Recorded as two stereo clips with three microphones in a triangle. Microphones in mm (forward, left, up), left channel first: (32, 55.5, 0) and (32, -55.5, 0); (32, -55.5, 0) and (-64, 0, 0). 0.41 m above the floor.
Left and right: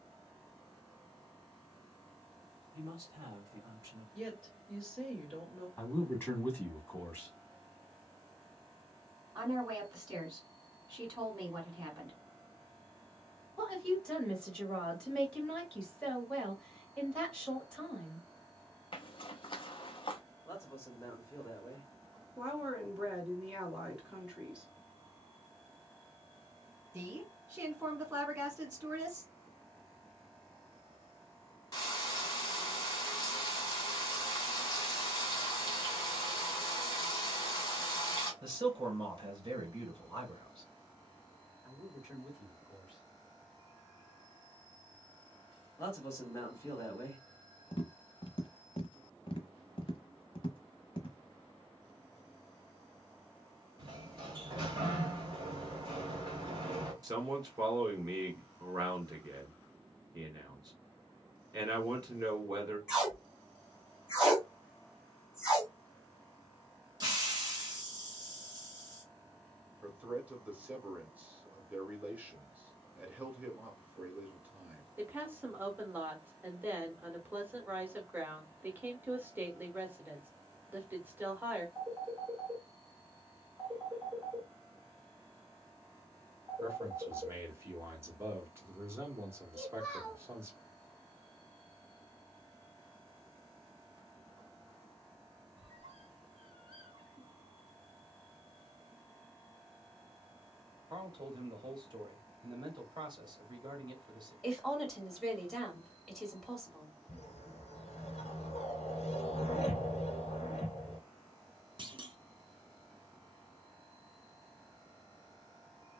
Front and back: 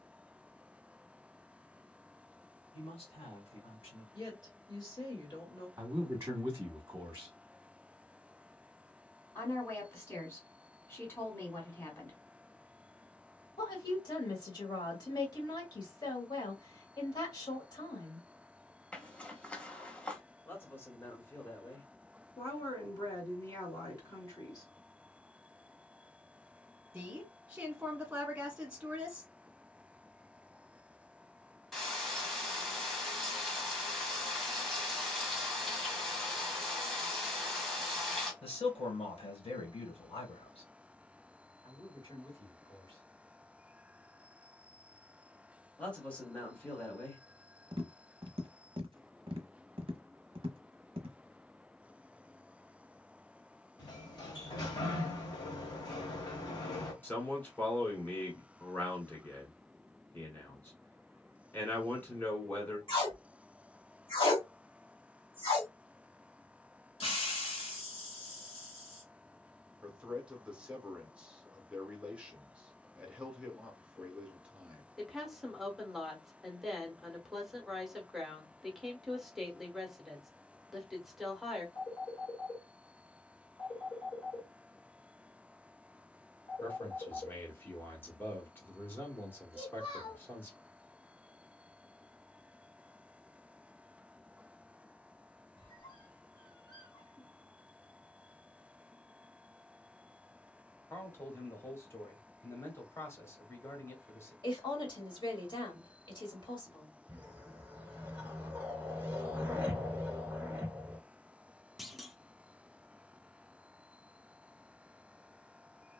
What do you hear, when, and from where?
2.7 s a man speaking: 35° right, 1.8 m
4.1 s a woman speaking: 5° left, 2 m
5.8 s a man speaking: 150° left, 1.0 m
9.3 s a woman speaking: 75° right, 1.6 m
13.6 s a woman speaking: 10° left, 1.8 m
18.9 s a zipper: 50° left, 0.6 m
20.4 s a man speaking: 30° left, 1.3 m
22.4 s a woman speaking: 15° right, 1.5 m
26.9 s a woman speaking: 145° right, 1.5 m
31.7 s frying: 55° left, 1.6 m
38.4 s a man speaking: 50° right, 2 m
41.6 s a man speaking: 5° left, 2.0 m
45.8 s a man speaking: 40° left, 1.7 m
47.7 s tapping: 120° left, 0.6 m
53.8 s a sliding door: 60° right, 1.4 m
57.0 s a man speaking: 85° right, 1.4 m
62.9 s tape being pulled: 5° right, 2 m
67.0 s a hiss: 45° right, 1.4 m
69.8 s a man speaking: 140° right, 1.0 m
75.0 s a woman speaking: 125° right, 0.9 m
81.8 s a phone ringing: 55° right, 1.6 m
86.6 s a man speaking: 70° right, 1.0 m
89.5 s a child speaking: 5° left, 2 m
95.6 s a squeak: 70° right, 1.3 m
100.9 s a man speaking: 85° right, 1.0 m
104.4 s a woman speaking: straight ahead, 2.0 m
107.1 s a whoosh: 80° left, 0.9 m
111.8 s a clunk: 120° right, 0.5 m